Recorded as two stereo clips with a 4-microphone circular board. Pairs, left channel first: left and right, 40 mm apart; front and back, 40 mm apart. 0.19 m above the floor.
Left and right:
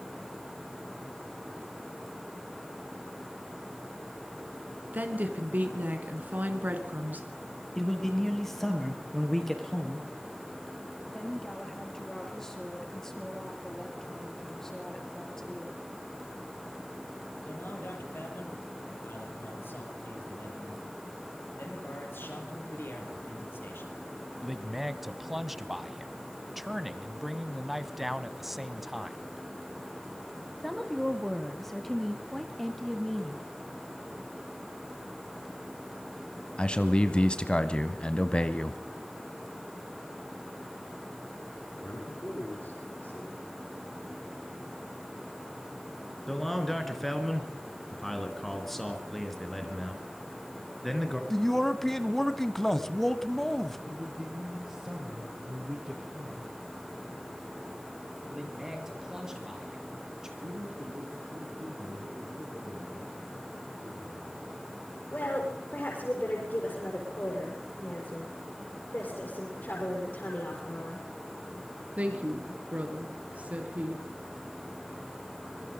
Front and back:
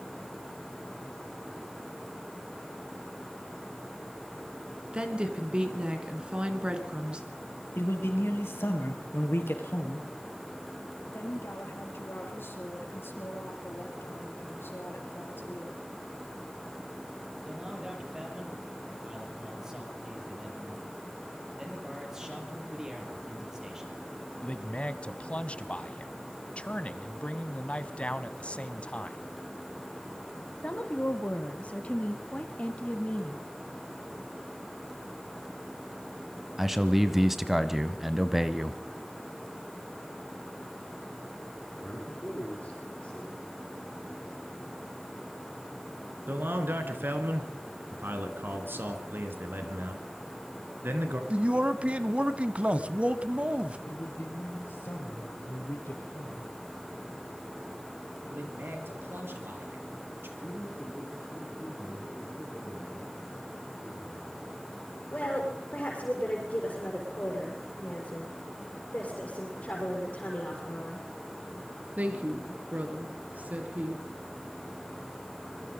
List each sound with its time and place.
4.9 s a woman speaking: 125° right, 3 m
7.8 s a man speaking: 5° left, 5 m
11.1 s a woman speaking: 15° left, 4.5 m
17.5 s a man speaking: 105° left, 6 m
24.4 s a man speaking: 10° right, 1.2 m
30.6 s a woman speaking: 10° left, 1.1 m
36.6 s a man speaking: 105° left, 1.0 m
41.8 s a man speaking: 55° left, 7 m
46.3 s a man speaking: 175° left, 3.5 m
51.3 s a man speaking: 165° left, 1.2 m
53.9 s a man speaking: 25° right, 6 m
58.3 s a man speaking: 165° right, 5 m
60.4 s a man speaking: 100° right, 5 m
65.1 s a woman speaking: 50° left, 6.5 m
72.0 s a woman speaking: 140° right, 2.5 m